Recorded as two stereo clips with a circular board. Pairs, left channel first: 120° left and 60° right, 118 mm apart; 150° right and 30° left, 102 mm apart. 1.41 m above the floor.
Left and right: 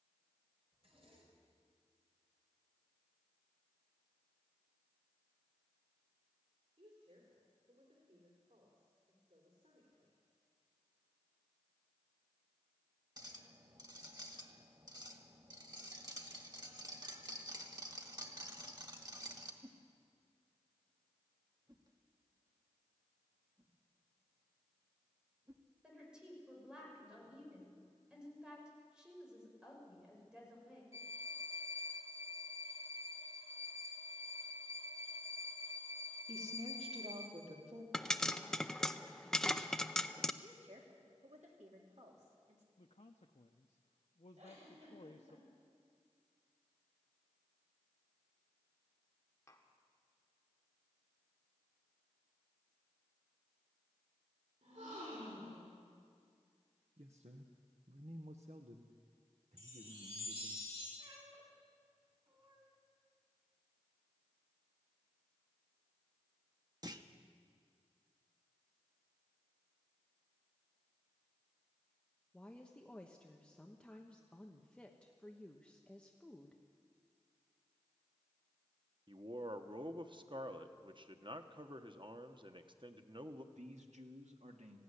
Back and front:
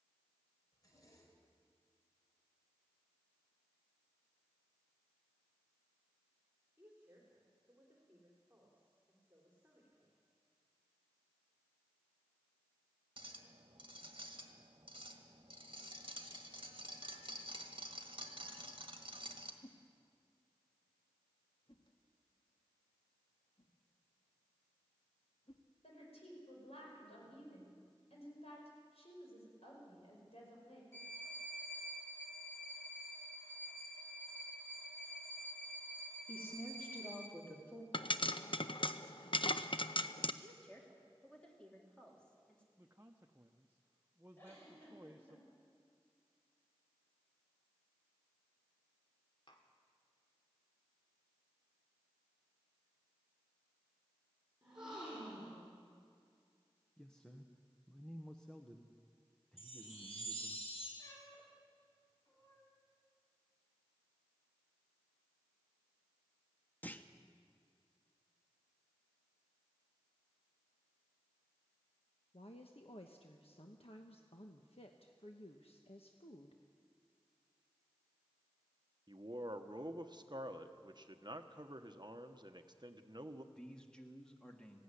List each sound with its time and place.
0.7 s a zipper: 95° right, 3.5 m
6.8 s a woman speaking: 40° right, 3.5 m
13.2 s a clink: 5° right, 1.6 m
19.6 s a whoosh: 115° right, 1.8 m
25.8 s a woman speaking: 145° right, 6 m
30.9 s a violin: 145° left, 3 m
36.3 s a woman speaking: 80° right, 3.5 m
37.9 s a pop: 155° right, 0.6 m
40.4 s a woman speaking: 70° right, 3.5 m
42.8 s a man speaking: 95° left, 0.8 m
44.4 s a giggle: 80° right, 8 m
49.5 s tapping: 175° right, 2 m
54.6 s a gasp: 50° right, 9 m
57.0 s a man speaking: 65° right, 1.1 m
59.6 s a chime: 170° right, 7.5 m
61.0 s a cat meowing: 100° right, 5.5 m
66.8 s a clunk: 85° right, 0.9 m
72.3 s a woman speaking: 160° right, 1.1 m
79.1 s a man speaking: 15° right, 1.1 m
83.5 s a man speaking: 70° right, 1.9 m